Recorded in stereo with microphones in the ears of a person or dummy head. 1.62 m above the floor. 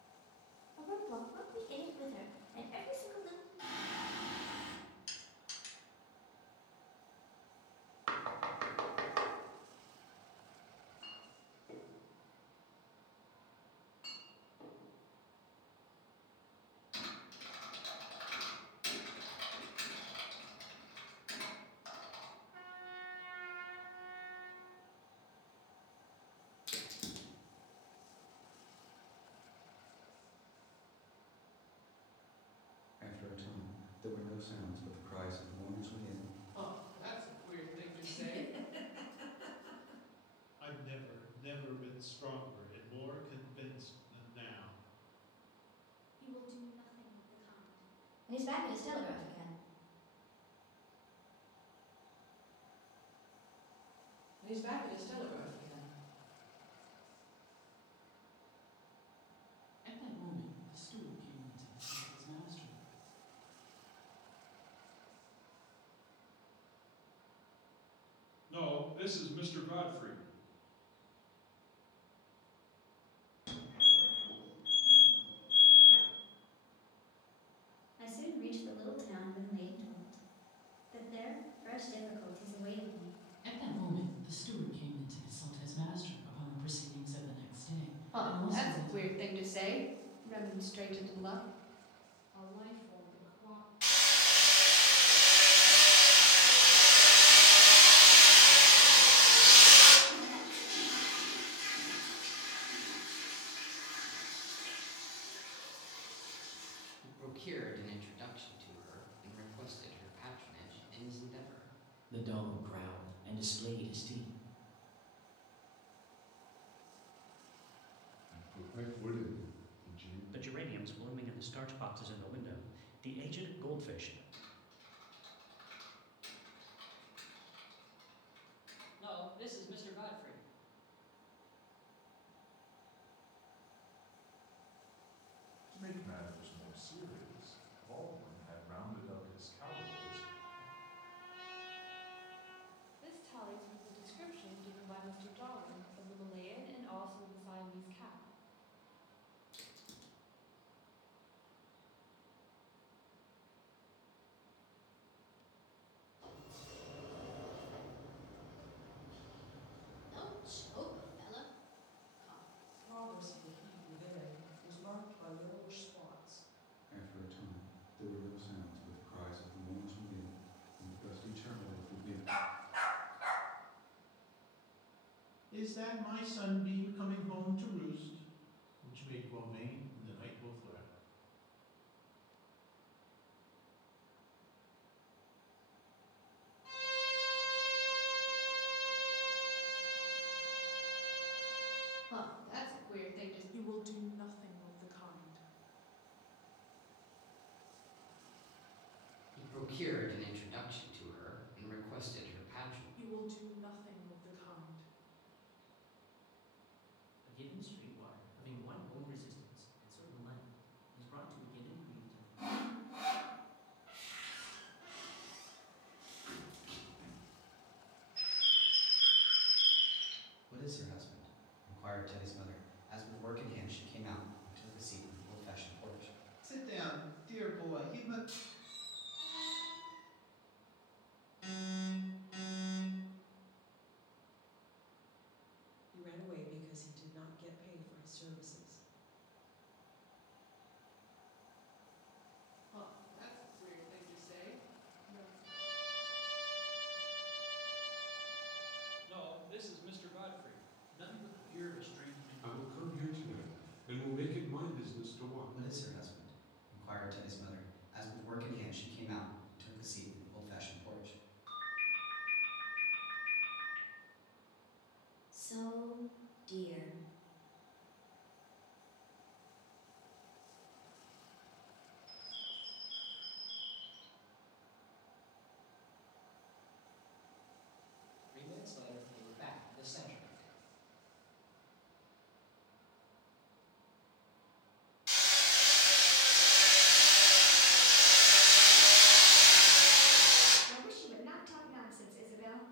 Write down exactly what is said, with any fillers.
I want to walk rugby in it with her, and every single little... After a time, there were no sounds but the cries of the mourners within. Oh, that's a queer thing to say. I've never, never been stronger and more convinced than now. He will do nothing of the kind. And he's back at his telegraph again. And he's back at his telegraph again. At that moment, the steward came in to see his master. No, this is Mister Godfrey. I soon reached the little town with Maid told, but there fresh difficulties awaited me. At that moment, the steward came in to consult his master upon the proceedings of the next day. Oh, that's a weird thing to say. Remonstrated in love. A life form in clock. Procured an introduction to her and requested her patronage in his endeavor. The dog growled and displayed his teeth. The geraniums blooming in the starch boxes in the window. The aged goldfish. No, this is Mister Godfrey. To make matters more serious, Baldwin had rounded up his cowboys. This tallies with the description given by Mister Darwin of the Malayan and also the Siamese cat. Don't choke a fella. Progress of the heat within was marked by yellowish spots. After a time, there were no sounds but the cries of the mourners within, and the dusty turmoil within. Is that my sunbeam coming home to roost? Which made Romaine and the night both laugh. Huh, that's a queer thing to... You will do nothing of the kind. He procured an introduction to her and requested her patronage. You will do nothing of the kind. A given streetwire, having one home resistance and certain length, is brought to a given region. What is her husband? Inquired Teddy's mother, as with work in hand she came out and took a seat on the old-fashioned porch. Sit down, dear boy. He must... He ran away because he did not get paid for his services. Huh, that's a weird thing to say. No. No, this is Mister Godfrey. Nothing but the fear of a strange man. I will come here tonight, and will make it my business to watch. What is her husband? Inquired Teddy's mother, as with work in hand she came out and took a seat on the old-fashioned porch. So dear. Three minutes later, they were back at the center.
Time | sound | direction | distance
0.8 | a woman speaking | 50° left (ahead or behind) | 0.6 m
3.6 | singing | 65° left (ahead or behind) | 1.6 m
5.1 | crushing | 70° left (ahead or behind) | 1.2 m
8.1 | knocking | 65° right (ahead or behind) | 0.5 m
10.7 | a clink | 20° left (ahead or behind) | 0.5 m
16.9 | typing on a keyboard | 60° left (ahead or behind) | 1.3 m
22.5 | a trumpet | 45° right (ahead or behind) | 0.6 m
26.7 | a crack | 60° left (ahead or behind) | 0.5 m
33.0 | a man speaking | 10° left (ahead or behind) | 0.8 m
36.5 | a woman speaking | 40° left (ahead or behind) | 1.6 m
38.0 | a giggle | 40° left (ahead or behind) | 1.4 m
40.6 | a man speaking | 40° left (ahead or behind) | 0.7 m
46.2 | a woman speaking | 30° left (ahead or behind) | 0.9 m
48.3 | a woman speaking | 15° right (ahead or behind) | 0.7 m
54.4 | a woman speaking | 30° right (ahead or behind) | 0.6 m
59.8 | a woman speaking | 15° left (ahead or behind) | 1.1 m
61.8 | chewing | 30° left (ahead or behind) | 0.9 m
68.5 | a man speaking | 65° left (ahead or behind) | 1.1 m
73.5 | a fire alarm | 35° left (ahead or behind) | 0.7 m
78.0 | a woman speaking | 55° left (ahead or behind) | 1.3 m
83.4 | a woman speaking | 70° left (ahead or behind) | 1.8 m
88.1 | a woman speaking | 10° right (ahead or behind) | 0.8 m
92.3 | a woman speaking | 85° left | 1.4 m
93.8 | hammering | 40° left (ahead or behind) | 0.9 m
100.1 | a toilet flushing | 70° left (ahead or behind) | 1.6 m
107.0 | a man speaking | centre (ahead or behind) | 1.0 m
112.1 | a man speaking | 20° right (ahead or behind) | 0.5 m
118.3 | a man speaking | 5° left (ahead or behind) | 0.9 m
120.3 | a man speaking | 60° right (ahead or behind) | 0.5 m
124.3 | typing on a keyboard | 30° left (ahead or behind) | 1.7 m
129.0 | a man speaking | 25° left (ahead or behind) | 0.8 m
135.7 | a man speaking | 15° left (ahead or behind) | 1.1 m
139.6 | a trumpet | 40° left (ahead or behind) | 1.2 m
143.0 | a woman speaking | centre (ahead or behind) | 0.8 m
149.5 | a crack | 55° left (ahead or behind) | 0.6 m
156.2 | a sliding door | 10° left (ahead or behind) | 1.0 m
160.1 | a woman speaking | 45° left (ahead or behind) | 0.8 m
162.8 | a woman speaking | 60° left (ahead or behind) | 1.6 m
166.9 | a man speaking | 65° left (ahead or behind) | 1.1 m
172.3 | a dog barking | 15° right (ahead or behind) | 1.1 m
175.5 | a man speaking | 10° right (ahead or behind) | 0.9 m
186.7 | a violin | 70° left (ahead or behind) | 0.8 m
192.1 | a woman speaking | 70° left (ahead or behind) | 0.7 m
193.5 | a woman speaking | 65° left (ahead or behind) | 0.5 m
199.4 | a man speaking | 15° left (ahead or behind) | 1.4 m
203.0 | a woman speaking | 50° left (ahead or behind) | 1.4 m
207.2 | a man speaking | 80° left | 1.0 m
212.4 | sawing | 25° left (ahead or behind) | 1.9 m
213.9 | a cupboard door | 25° right (ahead or behind) | 0.5 m
218.2 | a bird | 50° right (ahead or behind) | 0.8 m
220.5 | a man speaking | 15° left (ahead or behind) | 1.4 m
226.4 | a man speaking | 15° left (ahead or behind) | 1.6 m
228.3 | a squeak | 30° left (ahead or behind) | 0.8 m
231.4 | an alarm | 60° left (ahead or behind) | 1.7 m
235.9 | a woman speaking | 5° left (ahead or behind) | 0.7 m
242.7 | a woman speaking | 70° left (ahead or behind) | 1.3 m
245.4 | a violin | 10° left (ahead or behind) | 1.9 m
249.1 | a man speaking | 30° right (ahead or behind) | 0.5 m
250.9 | a man speaking | 10° left (ahead or behind) | 1.5 m
252.4 | a man speaking | 10° right (ahead or behind) | 0.6 m
255.5 | a man speaking | 75° left (ahead or behind) | 1.5 m
261.5 | a ringtone | centre (ahead or behind) | 0.8 m
265.3 | a woman speaking | 55° left (ahead or behind) | 1.0 m
272.1 | a bird | 30° left (ahead or behind) | 0.6 m
278.3 | a man speaking | 50° left (ahead or behind) | 1.4 m
285.1 | hammering | 60° left (ahead or behind) | 1.5 m
290.7 | a woman speaking | centre (ahead or behind) | 1.1 m